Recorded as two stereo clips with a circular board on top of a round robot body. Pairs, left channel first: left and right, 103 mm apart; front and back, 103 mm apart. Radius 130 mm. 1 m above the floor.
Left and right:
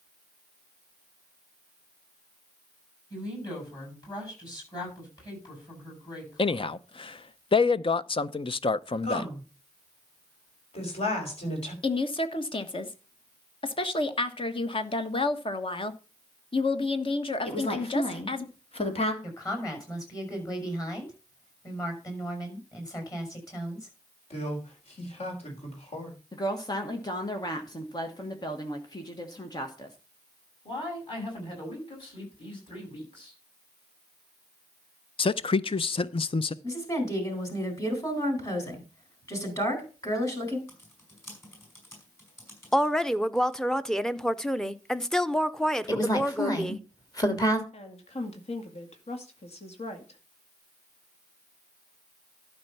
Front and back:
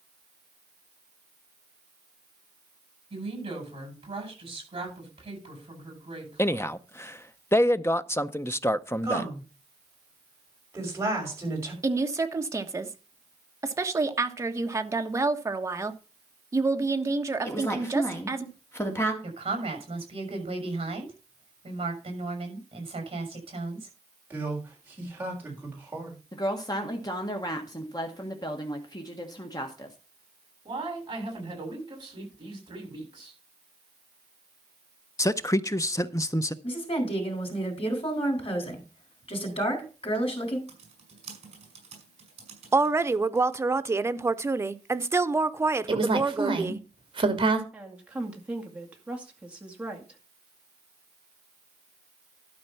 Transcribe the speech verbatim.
He leaned over and brushed a scrap of paper from her gray cloak. Anyhow, they had got something to start from then. This last in a t- In new circumstances, especially after you have done well for a while, you will be in danger of thinking like just as... For the path, your comrades must be a good way behind, remarked the Norman in sarcastic tones. Still, he had a good heart. The girls silently donned their wraps and fled from the building like fugitives from justice. Why, I haven't had a wink of sleep these three weeks. Such creatures sentence themselves. Missus Van Degen was neither beautiful nor imposing, just a dark, girlish-looking... Already were Gualterotti and Importuni, and still more quiet it would the like Borgo be. For the path... And come to think of it, Rusticus is right.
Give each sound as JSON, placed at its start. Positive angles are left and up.
{"t": 3.1, "sound": "a woman speaking", "azimuth_deg": 140, "distance_m": 9.5}
{"t": 6.4, "sound": "a man speaking", "azimuth_deg": 65, "distance_m": 0.6}
{"t": 9.0, "sound": "a woman speaking", "azimuth_deg": 115, "distance_m": 5.5}
{"t": 11.8, "sound": "a woman speaking", "azimuth_deg": 120, "distance_m": 1.5}
{"t": 17.4, "sound": "a woman speaking", "azimuth_deg": 65, "distance_m": 3.0}
{"t": 19.2, "sound": "a woman speaking", "azimuth_deg": 145, "distance_m": 6.0}
{"t": 24.3, "sound": "a man speaking", "azimuth_deg": 105, "distance_m": 5.0}
{"t": 26.3, "sound": "a woman speaking", "azimuth_deg": 45, "distance_m": 1.6}
{"t": 30.6, "sound": "a man speaking", "azimuth_deg": 135, "distance_m": 7.0}
{"t": 35.2, "sound": "a man speaking", "azimuth_deg": 60, "distance_m": 0.6}
{"t": 36.6, "sound": "a woman speaking", "azimuth_deg": 30, "distance_m": 4.5}
{"t": 40.7, "sound": "typing on a keyboard", "azimuth_deg": 160, "distance_m": 4.5}
{"t": 42.7, "sound": "a woman speaking", "azimuth_deg": 170, "distance_m": 0.8}
{"t": 45.9, "sound": "a woman speaking", "azimuth_deg": 145, "distance_m": 3.0}
{"t": 47.7, "sound": "a woman speaking", "azimuth_deg": 100, "distance_m": 2.0}